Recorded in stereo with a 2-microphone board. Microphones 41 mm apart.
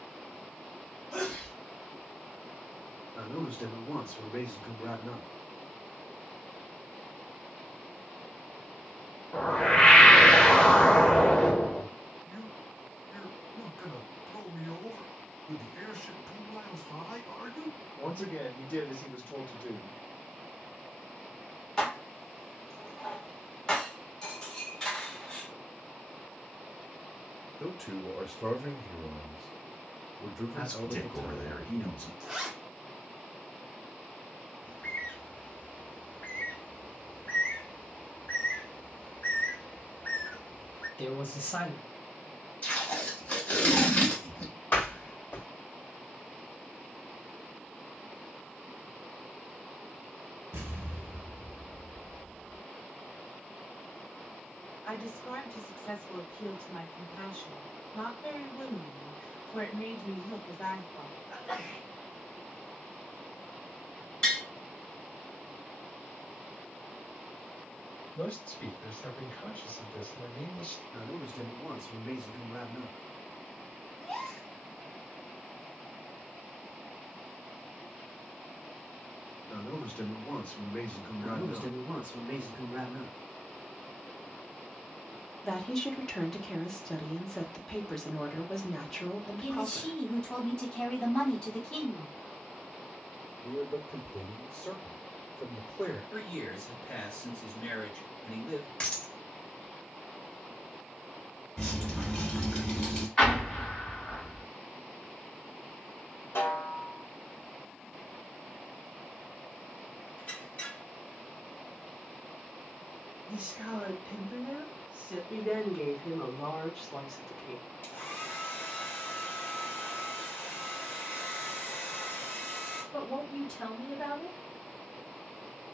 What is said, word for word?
I noticed him at once when races come riding up. You, you're not gonna throw me over with the airship two miles high, are you? Once again, he did as he was told to do. The two are starving heroes. We're driven That's out Dick of the over there. He knows it. There was a silence. I described his successful appeal to my compassion, not very willingly, for it made me look as I thought. Most speakers have been conscious of this in an English. I noticed him at once when Maisie came riding up. I noticed him at once when Maisie come riding up. I noticed him at once when Maisie come riding up. That he should return to Kara's study and set the papers in order was natural and proper. It was she who told me to carry the money to the king. We are but completing the circle. From the clear. For years had passed since his marriage, and he lived. The Scarlet Pimpernel? Sippy then gave him a large slice of the cake. But won't you tell me about it?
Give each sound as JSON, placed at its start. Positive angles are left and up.
{"t": 1.1, "sound": "a sneeze", "side_deg": -5, "distance_m": 1.7}
{"t": 3.1, "sound": "a man speaking", "side_deg": 15, "distance_m": 1.0}
{"t": 9.3, "sound": "a whoosh", "side_deg": 20, "distance_m": 0.8}
{"t": 12.2, "sound": "a man speaking", "side_deg": 5, "distance_m": 2.0}
{"t": 18.0, "sound": "a man speaking", "side_deg": 30, "distance_m": 1.2}
{"t": 21.8, "sound": "dishes clattering", "side_deg": 15, "distance_m": 0.9}
{"t": 27.6, "sound": "a man speaking", "side_deg": 0, "distance_m": 0.7}
{"t": 30.5, "sound": "a man speaking", "side_deg": 35, "distance_m": 1.8}
{"t": 32.2, "sound": "a zipper", "side_deg": -20, "distance_m": 0.8}
{"t": 34.6, "sound": "a bird", "side_deg": 50, "distance_m": 0.6}
{"t": 41.0, "sound": "a man speaking", "side_deg": 50, "distance_m": 1.7}
{"t": 42.6, "sound": "tape being pulled", "side_deg": 35, "distance_m": 1.2}
{"t": 44.7, "sound": "a door slam", "side_deg": 40, "distance_m": 1.5}
{"t": 50.5, "sound": "an explosion", "side_deg": -80, "distance_m": 0.7}
{"t": 54.8, "sound": "a woman speaking", "side_deg": 35, "distance_m": 1.4}
{"t": 61.3, "sound": "a sneeze", "side_deg": 10, "distance_m": 1.5}
{"t": 64.2, "sound": "tapping", "side_deg": 15, "distance_m": 1.0}
{"t": 68.1, "sound": "a man speaking", "side_deg": 30, "distance_m": 1.7}
{"t": 70.9, "sound": "a man speaking", "side_deg": -25, "distance_m": 0.9}
{"t": 74.0, "sound": "a gasp", "side_deg": 10, "distance_m": 1.1}
{"t": 79.5, "sound": "a man speaking", "side_deg": 25, "distance_m": 1.2}
{"t": 81.2, "sound": "a man speaking", "side_deg": -35, "distance_m": 1.6}
{"t": 85.4, "sound": "a woman speaking", "side_deg": 10, "distance_m": 0.9}
{"t": 89.4, "sound": "a man speaking", "side_deg": 20, "distance_m": 1.1}
{"t": 93.4, "sound": "a man speaking", "side_deg": 15, "distance_m": 1.8}
{"t": 96.1, "sound": "a man speaking", "side_deg": 15, "distance_m": 1.6}
{"t": 98.8, "sound": "a dropped coin", "side_deg": 25, "distance_m": 0.8}
{"t": 101.6, "sound": "dripping", "side_deg": 10, "distance_m": 2.0}
{"t": 103.2, "sound": "an explosion", "side_deg": 20, "distance_m": 1.6}
{"t": 106.3, "sound": "a snare drum", "side_deg": 70, "distance_m": 0.6}
{"t": 110.2, "sound": "a squeak", "side_deg": 30, "distance_m": 0.7}
{"t": 113.3, "sound": "a woman speaking", "side_deg": -35, "distance_m": 1.0}
{"t": 115.3, "sound": "a woman speaking", "side_deg": 5, "distance_m": 1.1}
{"t": 117.8, "sound": "a hair dryer", "side_deg": 55, "distance_m": 1.2}
{"t": 122.9, "sound": "a woman speaking", "side_deg": 10, "distance_m": 1.2}